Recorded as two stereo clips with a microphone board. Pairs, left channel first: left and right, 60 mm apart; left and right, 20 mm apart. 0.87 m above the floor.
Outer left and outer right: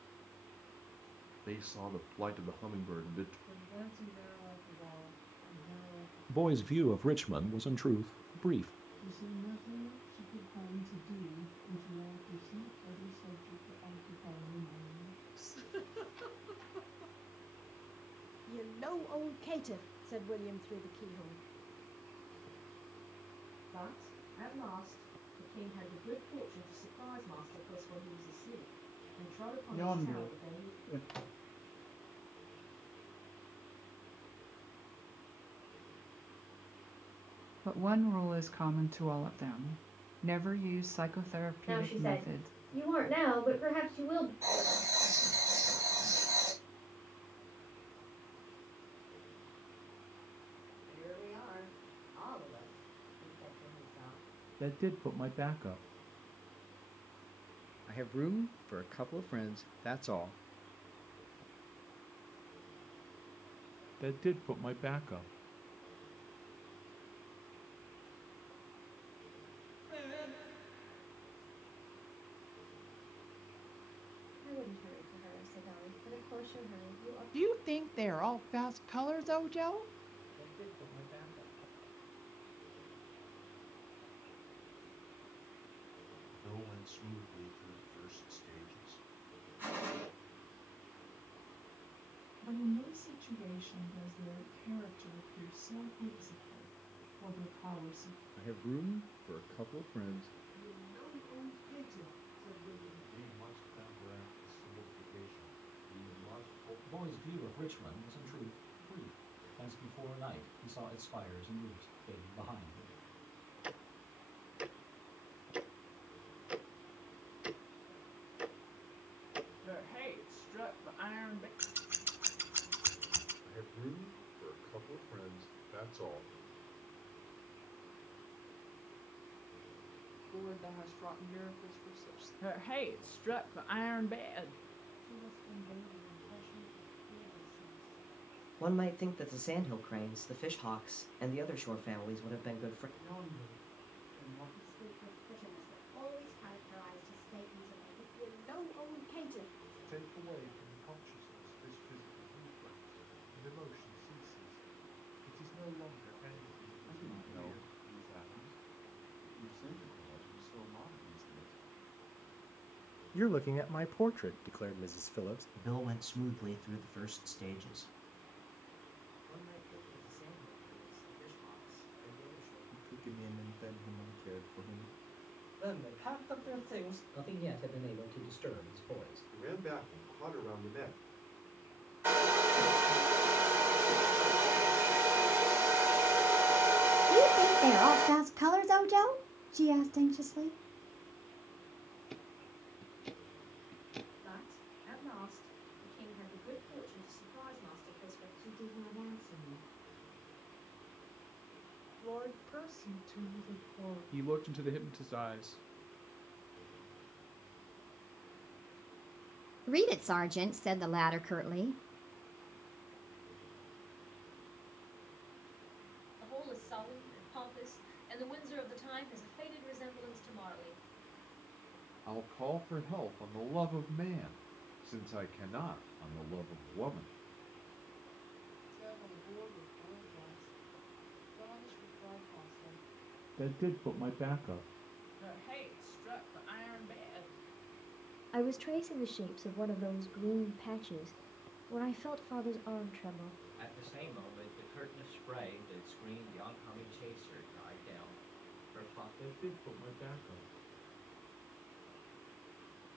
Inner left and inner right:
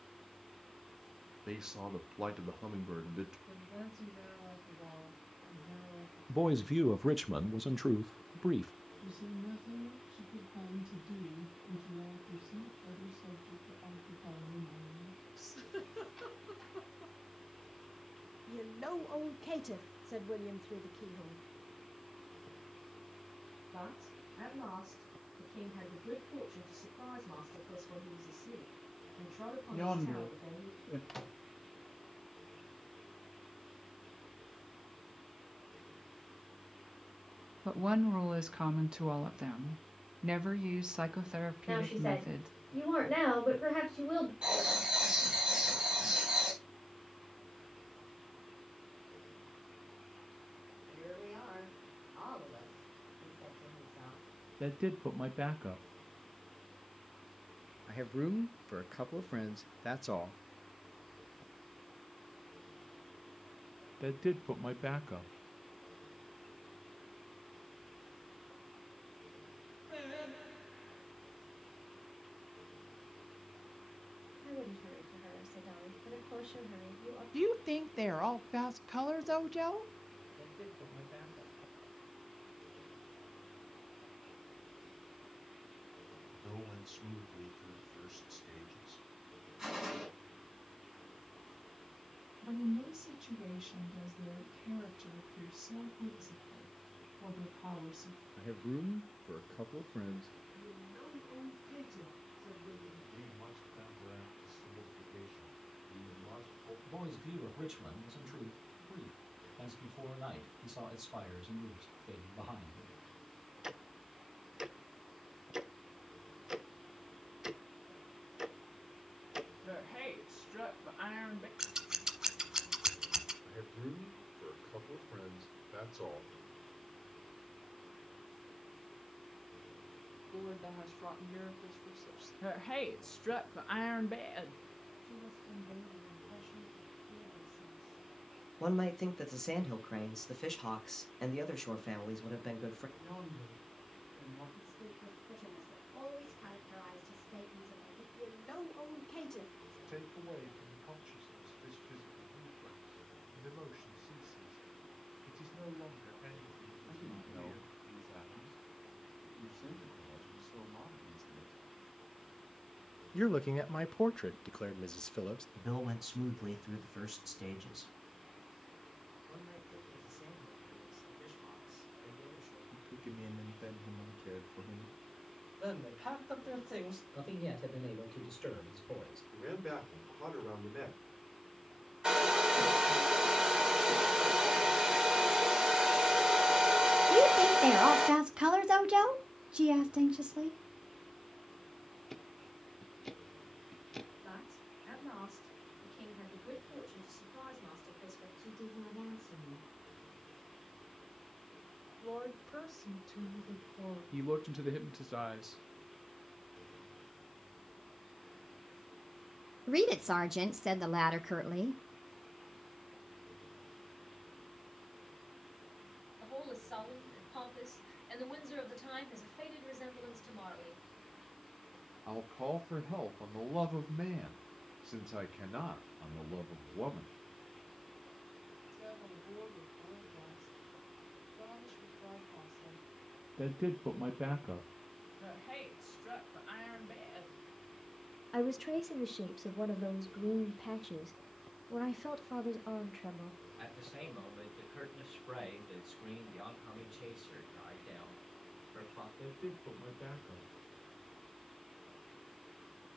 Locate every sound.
1.5 s a man speaking: 25° right (ahead or behind), 1.1 m
3.5 s a woman speaking: 15° right (ahead or behind), 7.5 m
6.3 s a man speaking: centre (ahead or behind), 0.5 m
9.0 s a woman speaking: 50° right (ahead or behind), 4 m
15.4 s a giggle: 5° right (ahead or behind), 1.4 m
18.5 s a woman speaking: 5° left (ahead or behind), 0.9 m
23.7 s a man speaking: 20° right (ahead or behind), 5.5 m
29.7 s a man speaking: 55° left (ahead or behind), 1.0 m
31.1 s a microwave: 10° left (ahead or behind), 0.6 m
37.6 s a woman speaking: 40° right (ahead or behind), 1.0 m
41.7 s a woman speaking: 10° left (ahead or behind), 3.5 m
44.4 s writing: 50° right (ahead or behind), 3.5 m
50.9 s a woman speaking: 30° right (ahead or behind), 4 m
54.6 s a man speaking: 55° right (ahead or behind), 0.7 m
57.9 s a man speaking: 10° left (ahead or behind), 0.6 m
64.0 s a man speaking: 10° right (ahead or behind), 0.6 m
69.9 s singing: 5° right (ahead or behind), 9 m
74.4 s a woman speaking: 40° right (ahead or behind), 4 m
77.3 s a woman speaking: 5° left (ahead or behind), 0.6 m
80.4 s a man speaking: 30° right (ahead or behind), 4.5 m
86.3 s a man speaking: 15° right (ahead or behind), 4.5 m
89.6 s a gunshot: 35° right (ahead or behind), 7.5 m
92.4 s a woman speaking: 25° right (ahead or behind), 5.5 m
98.4 s a man speaking: 15° left (ahead or behind), 0.6 m
100.5 s a woman speaking: 5° right (ahead or behind), 8 m
103.1 s a man speaking: 25° right (ahead or behind), 7 m
106.8 s a man speaking: 30° right (ahead or behind), 5 m
113.6 s ticking: 20° right (ahead or behind), 0.5 m
119.6 s a woman speaking: 20° right (ahead or behind), 1.8 m
121.6 s scissors: 35° right (ahead or behind), 0.9 m
123.5 s a man speaking: 15° right (ahead or behind), 2.5 m
130.3 s a woman speaking: centre (ahead or behind), 2 m
132.4 s a woman speaking: 20° left (ahead or behind), 0.7 m
135.0 s a woman speaking: 15° right (ahead or behind), 5.5 m
138.6 s a man speaking: 20° left (ahead or behind), 1.6 m
143.0 s a man speaking: 10° right (ahead or behind), 4.5 m
144.6 s a woman speaking: 10° right (ahead or behind), 7.5 m
148.1 s a woman speaking: 25° left (ahead or behind), 2.5 m
149.9 s a man speaking: 45° right (ahead or behind), 4 m
156.8 s a man speaking: centre (ahead or behind), 3 m
163.1 s a man speaking: 45° left (ahead or behind), 0.5 m
165.6 s a man speaking: 10° right (ahead or behind), 2.5 m
169.3 s a man speaking: 25° right (ahead or behind), 7 m
172.7 s a man speaking: 50° right (ahead or behind), 1.5 m
175.6 s a man speaking: 35° right (ahead or behind), 4.5 m
177.1 s a man speaking: 5° left (ahead or behind), 3.5 m
179.3 s a man speaking: 15° right (ahead or behind), 8.5 m
182.0 s a hair dryer: 35° right (ahead or behind), 2.5 m
187.1 s a woman speaking: 55° right (ahead or behind), 1.2 m
192.1 s ticking: 5° left (ahead or behind), 0.6 m
194.2 s a man speaking: 15° right (ahead or behind), 6.5 m
198.4 s a woman speaking: 20° left (ahead or behind), 3.5 m
202.0 s a woman speaking: 10° left (ahead or behind), 2.5 m
204.1 s a man speaking: 15° right (ahead or behind), 0.6 m
209.7 s a woman speaking: 10° right (ahead or behind), 0.6 m
216.2 s a woman speaking: 5° left (ahead or behind), 4.5 m
222.1 s a man speaking: 25° right (ahead or behind), 1.0 m
228.7 s a woman speaking: 10° right (ahead or behind), 5 m
233.4 s a man speaking: 50° right (ahead or behind), 1.1 m
235.2 s a woman speaking: 5° right (ahead or behind), 4.5 m
238.3 s a woman speaking: 5° left (ahead or behind), 1.2 m
243.6 s a man speaking: 25° right (ahead or behind), 8 m
249.2 s a man speaking: centre (ahead or behind), 4 m